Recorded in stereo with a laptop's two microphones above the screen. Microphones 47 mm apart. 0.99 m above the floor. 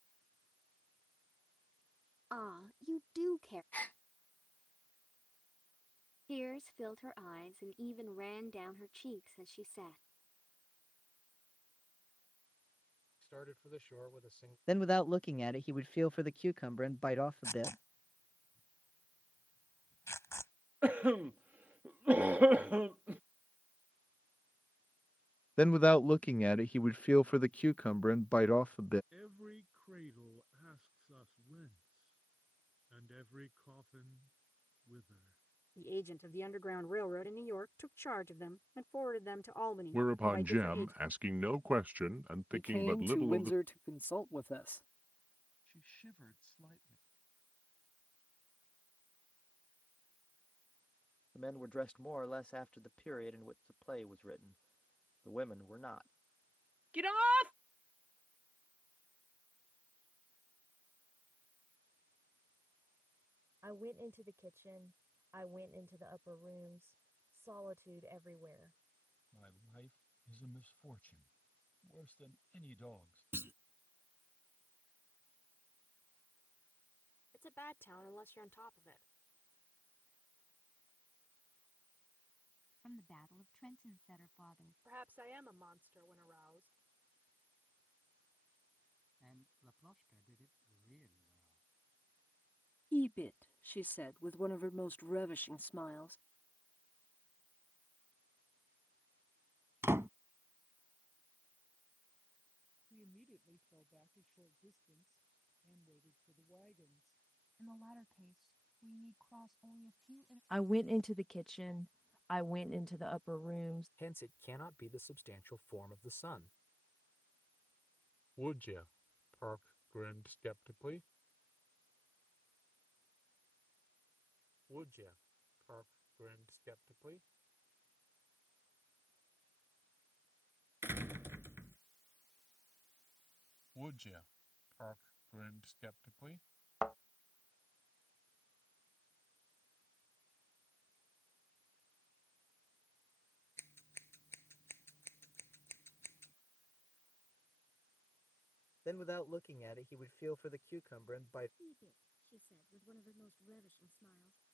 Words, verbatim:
Ah, you do care. Tears filled her eyes and even ran down her cheeks as she sat. Started for the shore with a single. Then without looking at it, he would feel for the cucumber and bite off a bit. Then without looking at it, he would feel for the cucumber and bite off a bit. Every cradle asks us whence, and every coffin whither. The agent of the Underground Railroad in New York took charge of them and forwarded them to Albany. Whereupon Jem, asking no question and thinking but little of Windsor to consult with us. She shivered slightly. The men were dressed more or less after the period in which the play was written. The women were not. Get off! I went into the kitchen. I went into the upper rooms. Solitude everywhere. My life is a misfortune, worse than any dog's. It's a bad town unless you're on top of it. From the Battle of Trenton, said her father. Perhaps I am a monster when aroused. And Laploshka did it really well. Keep it, she said, with one of her most ravishing smiles. We immediately fell back a short distance and waited for the wagons. In the latter case, we need cross only a few... In I went into the kitchen. I went into the upper rooms. Hence, it cannot be the substantial form of the sun. Would you? Park grinned skeptically. Would you? Park grinned skeptically. Would you? Park grinned skeptically. Then without looking at it, he would feel for the cucumber and bite. Keep it, she said, with one of her most ravishing smiles.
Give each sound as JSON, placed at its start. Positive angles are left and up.
{"t": 2.3, "sound": "a woman speaking", "side_deg": -30}
{"t": 3.7, "sound": "a gasp", "side_deg": 40}
{"t": 6.3, "sound": "a woman speaking", "side_deg": 15}
{"t": 13.2, "sound": "a man speaking", "side_deg": 25}
{"t": 14.7, "sound": "a man speaking", "side_deg": 20}
{"t": 17.4, "sound": "tearing paper", "side_deg": 90}
{"t": 20.8, "sound": "a cough", "side_deg": -40}
{"t": 25.6, "sound": "a man speaking", "side_deg": 30}
{"t": 29.1, "sound": "a man speaking", "side_deg": -15}
{"t": 35.8, "sound": "a woman speaking", "side_deg": 80}
{"t": 39.9, "sound": "a man speaking", "side_deg": -35}
{"t": 42.5, "sound": "a man speaking", "side_deg": 45}
{"t": 45.7, "sound": "a woman speaking", "side_deg": 25}
{"t": 51.4, "sound": "a man speaking", "side_deg": 25}
{"t": 56.9, "sound": "a shout", "side_deg": -30}
{"t": 63.6, "sound": "a woman speaking", "side_deg": -75}
{"t": 69.3, "sound": "a man speaking", "side_deg": 30}
{"t": 73.3, "sound": "a clunk", "side_deg": -55}
{"t": 77.3, "sound": "a woman speaking", "side_deg": 55}
{"t": 82.8, "sound": "a woman speaking", "side_deg": 20}
{"t": 84.8, "sound": "a woman speaking", "side_deg": -45}
{"t": 89.2, "sound": "a man speaking", "side_deg": -5}
{"t": 92.9, "sound": "a woman speaking", "side_deg": 45}
{"t": 99.8, "sound": "a door slam", "side_deg": -65}
{"t": 102.9, "sound": "a woman speaking", "side_deg": 5}
{"t": 107.6, "sound": "a woman speaking", "side_deg": -5}
{"t": 110.5, "sound": "a woman speaking", "side_deg": 15}
{"t": 114.0, "sound": "a man speaking", "side_deg": 60}
{"t": 118.4, "sound": "a man speaking", "side_deg": 40}
{"t": 124.7, "sound": "a man speaking", "side_deg": -80}
{"t": 130.8, "sound": "a door slam", "side_deg": -60}
{"t": 133.8, "sound": "a man speaking", "side_deg": 15}
{"t": 136.8, "sound": "a thud", "side_deg": 25}
{"t": 143.6, "sound": "scissors", "side_deg": 60}
{"t": 148.8, "sound": "a man speaking", "side_deg": 75}
{"t": 151.6, "sound": "a woman speaking", "side_deg": 40}